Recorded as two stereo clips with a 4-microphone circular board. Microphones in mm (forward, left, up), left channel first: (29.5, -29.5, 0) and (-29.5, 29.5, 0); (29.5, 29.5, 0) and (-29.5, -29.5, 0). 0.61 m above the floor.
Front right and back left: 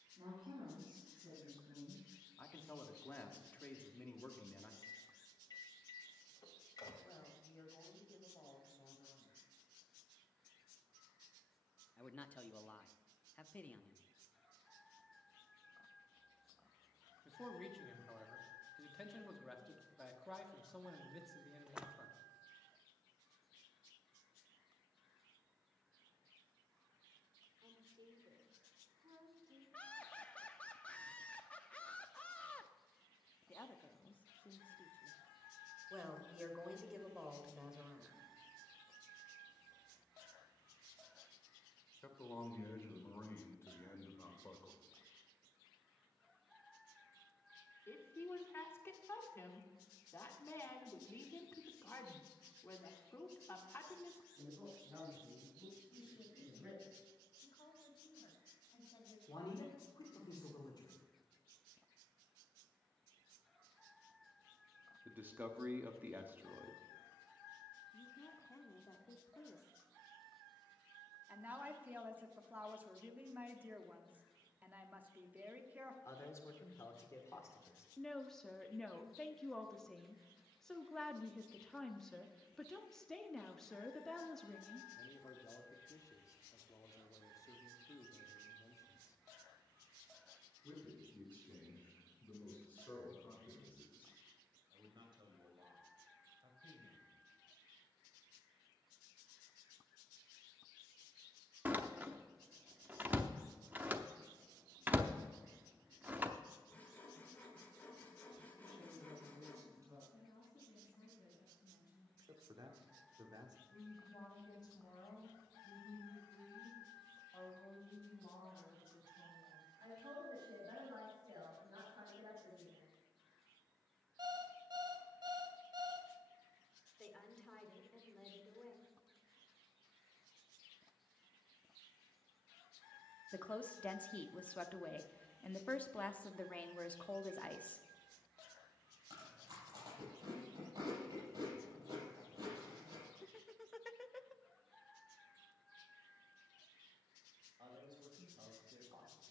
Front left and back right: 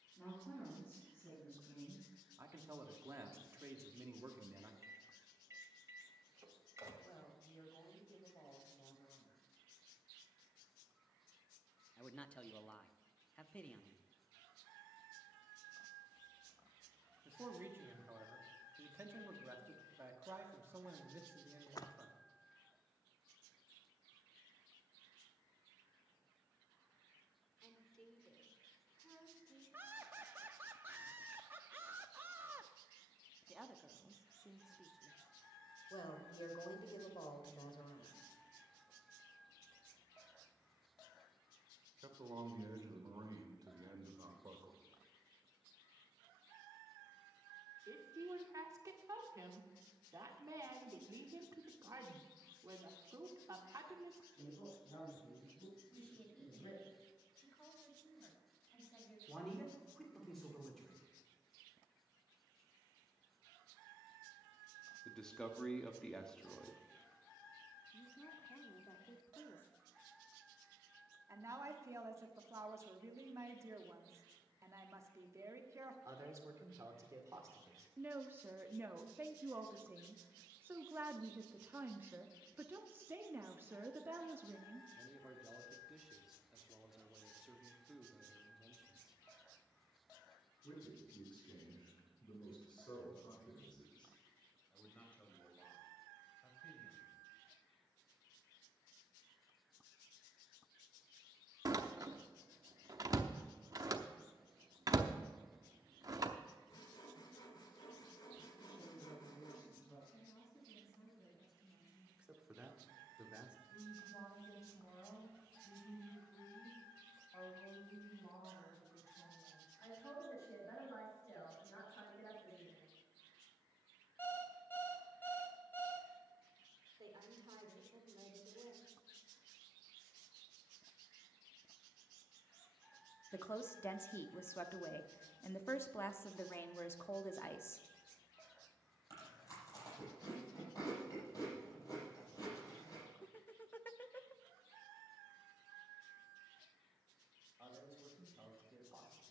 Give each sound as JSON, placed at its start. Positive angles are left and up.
{"t": 0.2, "sound": "a woman speaking", "azimuth_deg": 120, "distance_m": 4.5}
{"t": 2.4, "sound": "a man speaking", "azimuth_deg": -100, "distance_m": 1.5}
{"t": 4.8, "sound": "a microwave", "azimuth_deg": -85, "distance_m": 2.0}
{"t": 7.0, "sound": "a woman speaking", "azimuth_deg": 0, "distance_m": 3.0}
{"t": 12.0, "sound": "a man speaking", "azimuth_deg": -5, "distance_m": 0.6}
{"t": 17.2, "sound": "a man speaking", "azimuth_deg": -130, "distance_m": 1.3}
{"t": 21.7, "sound": "a splash", "azimuth_deg": 60, "distance_m": 0.5}
{"t": 27.6, "sound": "a woman speaking", "azimuth_deg": 125, "distance_m": 2.0}
{"t": 29.7, "sound": "laughter", "azimuth_deg": -100, "distance_m": 0.6}
{"t": 33.5, "sound": "a woman speaking", "azimuth_deg": -55, "distance_m": 0.6}
{"t": 35.9, "sound": "a woman speaking", "azimuth_deg": 55, "distance_m": 1.9}
{"t": 42.0, "sound": "a man speaking", "azimuth_deg": -100, "distance_m": 2.0}
{"t": 47.9, "sound": "a woman speaking", "azimuth_deg": -95, "distance_m": 1.9}
{"t": 54.4, "sound": "a man speaking", "azimuth_deg": 60, "distance_m": 6.0}
{"t": 55.9, "sound": "a woman speaking", "azimuth_deg": -20, "distance_m": 3.5}
{"t": 59.3, "sound": "a man speaking", "azimuth_deg": -40, "distance_m": 2.0}
{"t": 65.0, "sound": "a man speaking", "azimuth_deg": 110, "distance_m": 1.1}
{"t": 67.9, "sound": "a woman speaking", "azimuth_deg": -10, "distance_m": 1.0}
{"t": 71.3, "sound": "a woman speaking", "azimuth_deg": -165, "distance_m": 1.3}
{"t": 76.0, "sound": "a man speaking", "azimuth_deg": -90, "distance_m": 2.0}
{"t": 78.0, "sound": "a woman speaking", "azimuth_deg": -120, "distance_m": 0.9}
{"t": 85.0, "sound": "a man speaking", "azimuth_deg": -50, "distance_m": 1.3}
{"t": 90.6, "sound": "a man speaking", "azimuth_deg": 20, "distance_m": 6.0}
{"t": 94.7, "sound": "a man speaking", "azimuth_deg": 120, "distance_m": 2.5}
{"t": 101.7, "sound": "a door slam", "azimuth_deg": -165, "distance_m": 0.8}
{"t": 106.7, "sound": "sawing", "azimuth_deg": 20, "distance_m": 2.0}
{"t": 108.6, "sound": "a woman speaking", "azimuth_deg": 85, "distance_m": 5.0}
{"t": 110.1, "sound": "a woman speaking", "azimuth_deg": -5, "distance_m": 5.0}
{"t": 112.2, "sound": "a man speaking", "azimuth_deg": 150, "distance_m": 1.5}
{"t": 113.7, "sound": "a woman speaking", "azimuth_deg": -5, "distance_m": 4.0}
{"t": 119.8, "sound": "a woman speaking", "azimuth_deg": 95, "distance_m": 4.5}
{"t": 124.2, "sound": "an alarm clock", "azimuth_deg": 110, "distance_m": 2.0}
{"t": 127.0, "sound": "a woman speaking", "azimuth_deg": -125, "distance_m": 1.8}
{"t": 133.3, "sound": "a woman speaking", "azimuth_deg": 15, "distance_m": 0.7}
{"t": 139.1, "sound": "chewing", "azimuth_deg": 95, "distance_m": 6.5}
{"t": 143.2, "sound": "laughter", "azimuth_deg": 45, "distance_m": 0.6}
{"t": 147.6, "sound": "a man speaking", "azimuth_deg": 140, "distance_m": 2.5}